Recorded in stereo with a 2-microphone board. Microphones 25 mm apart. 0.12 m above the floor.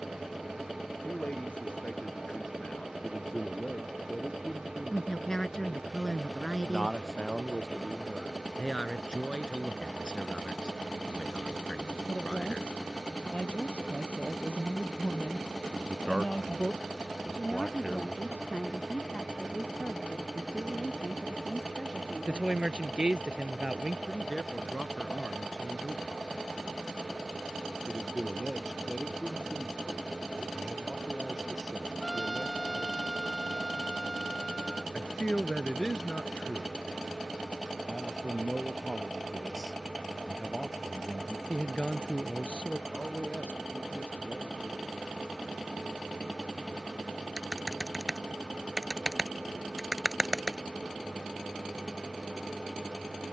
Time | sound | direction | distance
0.9 | a man speaking | 55° left (ahead or behind) | ?
3.0 | a man speaking | 40° left (ahead or behind) | ?
4.9 | a woman speaking | 20° left (ahead or behind) | ?
6.7 | a man speaking | 15° left (ahead or behind) | ?
8.6 | a man speaking | 30° left (ahead or behind) | ?
12.1 | a woman speaking | 60° left (ahead or behind) | ?
15.7 | a man speaking | 30° right (ahead or behind) | ?
17.4 | a woman speaking | 65° left (ahead or behind) | ?
22.3 | a woman speaking | 40° right (ahead or behind) | ?
24.1 | a man speaking | 30° left (ahead or behind) | ?
27.9 | a man speaking | 15° right (ahead or behind) | ?
32.0 | a trumpet | centre (ahead or behind) | ?
34.9 | a man speaking | 35° left (ahead or behind) | ?
37.9 | a man speaking | 5° right (ahead or behind) | ?
41.5 | a man speaking | 50° left (ahead or behind) | ?
42.9 | a man speaking | 75° left (ahead or behind) | ?
47.4 | typing on a keyboard | 20° right (ahead or behind) | ?